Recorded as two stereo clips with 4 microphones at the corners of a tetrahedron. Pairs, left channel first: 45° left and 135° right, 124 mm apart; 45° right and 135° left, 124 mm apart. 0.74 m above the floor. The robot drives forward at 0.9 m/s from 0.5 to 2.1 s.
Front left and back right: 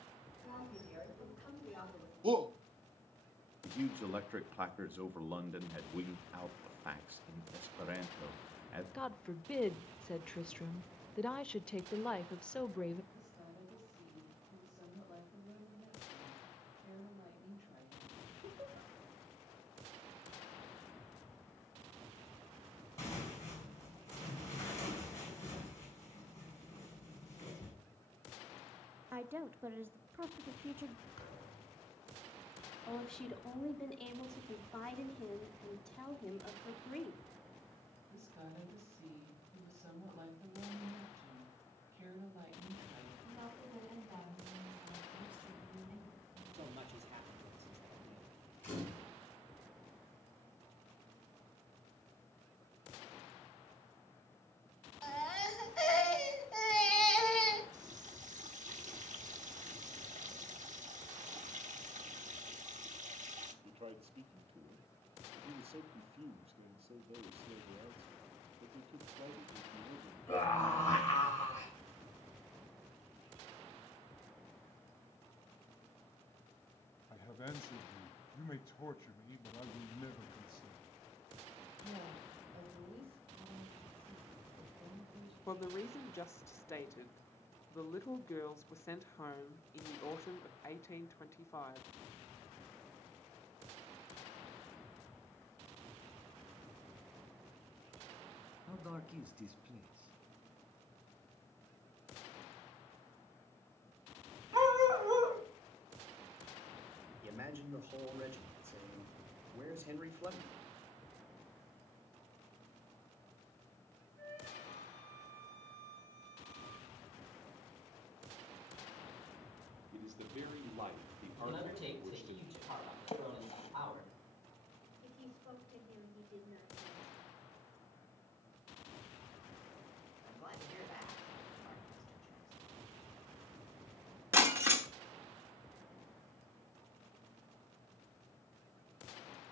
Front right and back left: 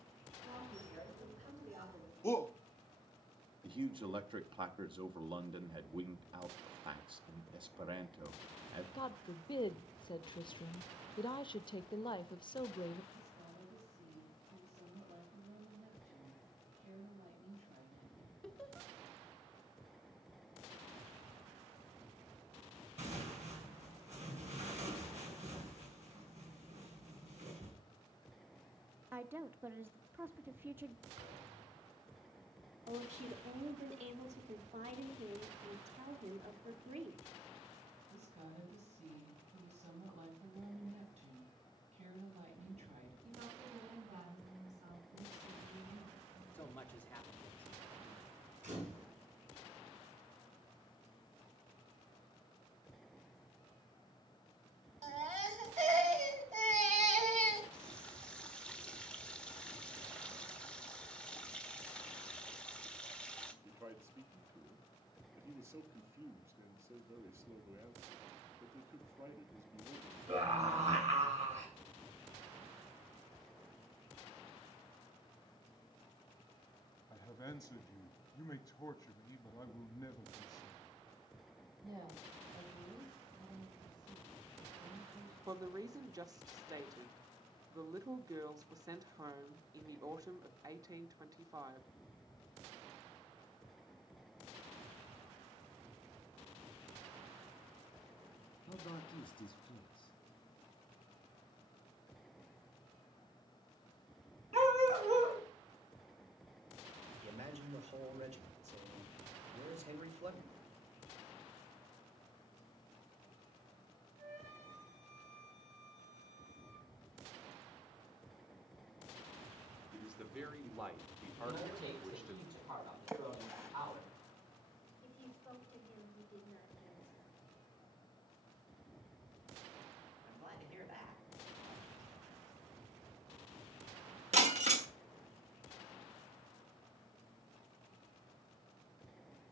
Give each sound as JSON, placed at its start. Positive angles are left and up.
{"t": 0.4, "sound": "a woman speaking", "azimuth_deg": 120, "distance_m": 8.0}
{"t": 2.2, "sound": "a shout", "azimuth_deg": -105, "distance_m": 0.6}
{"t": 3.6, "sound": "a man speaking", "azimuth_deg": 155, "distance_m": 0.9}
{"t": 8.9, "sound": "a woman speaking", "azimuth_deg": -35, "distance_m": 0.5}
{"t": 13.1, "sound": "a woman speaking", "azimuth_deg": 140, "distance_m": 4.0}
{"t": 18.4, "sound": "laughter", "azimuth_deg": -130, "distance_m": 1.1}
{"t": 23.0, "sound": "tearing paper", "azimuth_deg": 110, "distance_m": 7.0}
{"t": 29.1, "sound": "a woman speaking", "azimuth_deg": 175, "distance_m": 0.5}
{"t": 31.2, "sound": "a thud", "azimuth_deg": 100, "distance_m": 4.5}
{"t": 32.9, "sound": "a woman speaking", "azimuth_deg": 130, "distance_m": 1.6}
{"t": 38.1, "sound": "a woman speaking", "azimuth_deg": 160, "distance_m": 6.0}
{"t": 43.2, "sound": "a woman speaking", "azimuth_deg": 145, "distance_m": 7.0}
{"t": 46.5, "sound": "a man speaking", "azimuth_deg": -120, "distance_m": 1.8}
{"t": 48.6, "sound": "a camera shutter", "azimuth_deg": 120, "distance_m": 7.5}
{"t": 55.0, "sound": "a baby crying", "azimuth_deg": 130, "distance_m": 1.9}
{"t": 57.7, "sound": "a running tap", "azimuth_deg": -125, "distance_m": 1.2}
{"t": 63.6, "sound": "a man speaking", "azimuth_deg": -160, "distance_m": 1.3}
{"t": 70.3, "sound": "a scream", "azimuth_deg": 115, "distance_m": 7.5}
{"t": 77.1, "sound": "a man speaking", "azimuth_deg": -5, "distance_m": 0.7}
{"t": 81.8, "sound": "a woman speaking", "azimuth_deg": -170, "distance_m": 4.0}
{"t": 85.5, "sound": "a woman speaking", "azimuth_deg": 100, "distance_m": 0.7}
{"t": 98.7, "sound": "a man speaking", "azimuth_deg": -60, "distance_m": 1.4}
{"t": 104.5, "sound": "a dog barking", "azimuth_deg": 165, "distance_m": 3.0}
{"t": 107.2, "sound": "a man speaking", "azimuth_deg": 155, "distance_m": 2.0}
{"t": 114.2, "sound": "a flute", "azimuth_deg": 110, "distance_m": 7.5}
{"t": 119.9, "sound": "a man speaking", "azimuth_deg": -145, "distance_m": 1.6}
{"t": 121.4, "sound": "a man speaking", "azimuth_deg": -170, "distance_m": 5.5}
{"t": 123.1, "sound": "a splash", "azimuth_deg": 70, "distance_m": 1.0}
{"t": 125.0, "sound": "a woman speaking", "azimuth_deg": -120, "distance_m": 3.5}
{"t": 130.2, "sound": "a man speaking", "azimuth_deg": 130, "distance_m": 5.0}
{"t": 134.3, "sound": "breaking glass", "azimuth_deg": 155, "distance_m": 1.4}